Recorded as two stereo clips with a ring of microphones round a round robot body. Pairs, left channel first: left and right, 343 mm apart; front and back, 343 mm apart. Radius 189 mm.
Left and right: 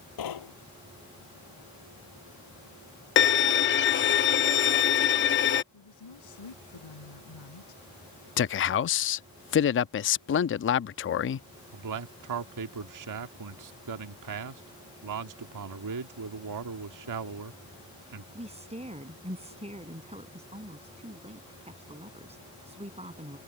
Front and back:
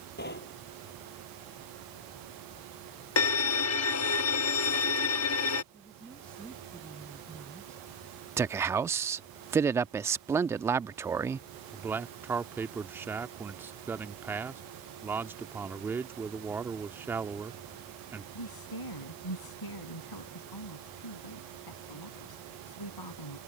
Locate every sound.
0.2 s knocking: 65° left
3.2 s a violin: 40° left
5.7 s a woman speaking: 90° left
8.4 s a man speaking: 100° left
11.7 s a man speaking: 95° right
18.4 s a woman speaking: 20° right